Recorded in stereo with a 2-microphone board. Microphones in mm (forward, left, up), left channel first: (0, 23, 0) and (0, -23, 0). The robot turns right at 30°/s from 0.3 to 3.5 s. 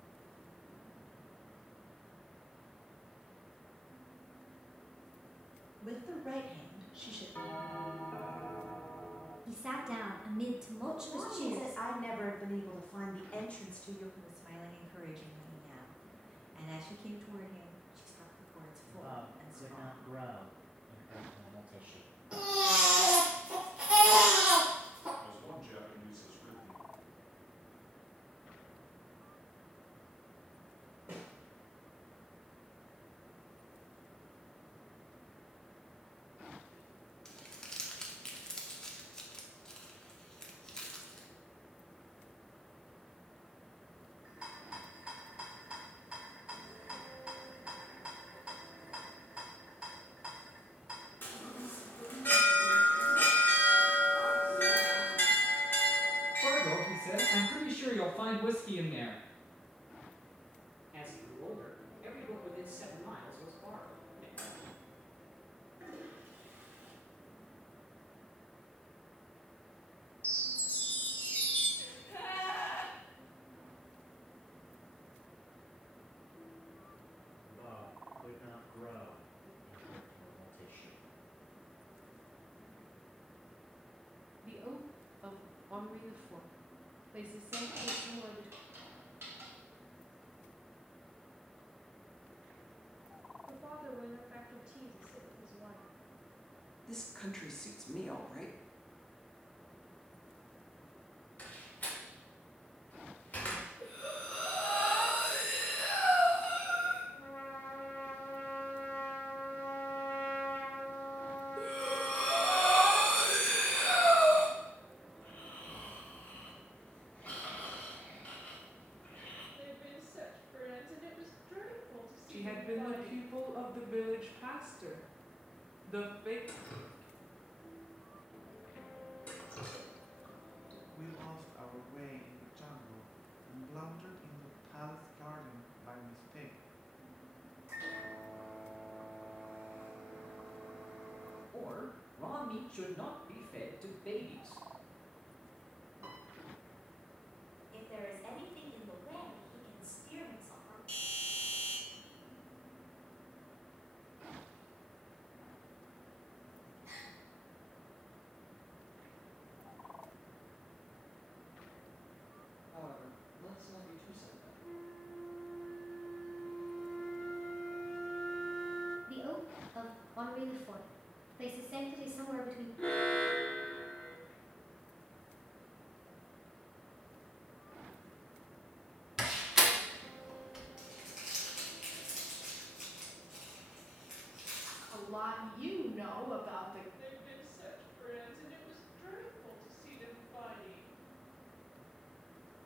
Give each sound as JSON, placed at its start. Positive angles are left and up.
{"t": 5.8, "sound": "a woman speaking", "side_deg": -15, "distance_m": 1.1}
{"t": 7.3, "sound": "a bell", "side_deg": 40, "distance_m": 0.5}
{"t": 9.5, "sound": "a woman speaking", "side_deg": -15, "distance_m": 0.7}
{"t": 10.8, "sound": "a woman speaking", "side_deg": 25, "distance_m": 0.8}
{"t": 14.2, "sound": "a woman speaking", "side_deg": -15, "distance_m": 0.6}
{"t": 18.9, "sound": "a man speaking", "side_deg": -30, "distance_m": 0.7}
{"t": 22.3, "sound": "a baby crying", "side_deg": -25, "distance_m": 1.4}
{"t": 25.2, "sound": "a man speaking", "side_deg": 0, "distance_m": 2.0}
{"t": 31.1, "sound": "a snare drum", "side_deg": -55, "distance_m": 2.0}
{"t": 37.2, "sound": "crumpling", "side_deg": 15, "distance_m": 0.6}
{"t": 44.2, "sound": "a rattle", "side_deg": -25, "distance_m": 1.1}
{"t": 51.2, "sound": "a chime", "side_deg": 50, "distance_m": 0.7}
{"t": 56.4, "sound": "a man speaking", "side_deg": 25, "distance_m": 1.1}
{"t": 60.9, "sound": "a man speaking", "side_deg": -35, "distance_m": 1.3}
{"t": 64.4, "sound": "a microwave", "side_deg": 35, "distance_m": 1.0}
{"t": 65.8, "sound": "a toilet flushing", "side_deg": -70, "distance_m": 1.6}
{"t": 70.2, "sound": "a chime", "side_deg": 35, "distance_m": 0.5}
{"t": 71.8, "sound": "a gasp", "side_deg": 70, "distance_m": 0.6}
{"t": 77.4, "sound": "a man speaking", "side_deg": 60, "distance_m": 1.4}
{"t": 84.4, "sound": "a woman speaking", "side_deg": -30, "distance_m": 0.7}
{"t": 87.5, "sound": "crushing", "side_deg": -75, "distance_m": 1.3}
{"t": 93.5, "sound": "a woman speaking", "side_deg": -25, "distance_m": 0.7}
{"t": 96.9, "sound": "a woman speaking", "side_deg": 10, "distance_m": 0.7}
{"t": 101.4, "sound": "a door slam", "side_deg": 35, "distance_m": 1.1}
{"t": 103.8, "sound": "breathing", "side_deg": 10, "distance_m": 1.8}
{"t": 107.1, "sound": "a trumpet", "side_deg": 55, "distance_m": 1.0}
{"t": 111.6, "sound": "breathing", "side_deg": 10, "distance_m": 1.6}
{"t": 115.1, "sound": "snoring", "side_deg": 30, "distance_m": 1.3}
{"t": 119.6, "sound": "a woman speaking", "side_deg": -15, "distance_m": 0.8}
{"t": 122.3, "sound": "a woman speaking", "side_deg": -20, "distance_m": 1.0}
{"t": 126.5, "sound": "dripping", "side_deg": 30, "distance_m": 0.7}
{"t": 130.9, "sound": "a man speaking", "side_deg": 5, "distance_m": 0.6}
{"t": 137.7, "sound": "a microwave", "side_deg": -60, "distance_m": 1.9}
{"t": 141.5, "sound": "a man speaking", "side_deg": 20, "distance_m": 0.7}
{"t": 146.0, "sound": "a piano", "side_deg": -80, "distance_m": 0.8}
{"t": 147.7, "sound": "a woman speaking", "side_deg": 15, "distance_m": 2.0}
{"t": 150.9, "sound": "a doorbell", "side_deg": 25, "distance_m": 1.4}
{"t": 156.8, "sound": "a gasp", "side_deg": -80, "distance_m": 1.3}
{"t": 162.7, "sound": "a man speaking", "side_deg": 45, "distance_m": 0.9}
{"t": 164.6, "sound": "a flute", "side_deg": 15, "distance_m": 0.5}
{"t": 169.1, "sound": "a woman speaking", "side_deg": -30, "distance_m": 0.9}
{"t": 172.8, "sound": "an alarm", "side_deg": 25, "distance_m": 0.6}
{"t": 179.2, "sound": "a door slam", "side_deg": -10, "distance_m": 0.7}
{"t": 180.8, "sound": "crumpling", "side_deg": -10, "distance_m": 1.8}
{"t": 184.7, "sound": "a woman speaking", "side_deg": -35, "distance_m": 1.1}
{"t": 187.0, "sound": "a woman speaking", "side_deg": 10, "distance_m": 2.0}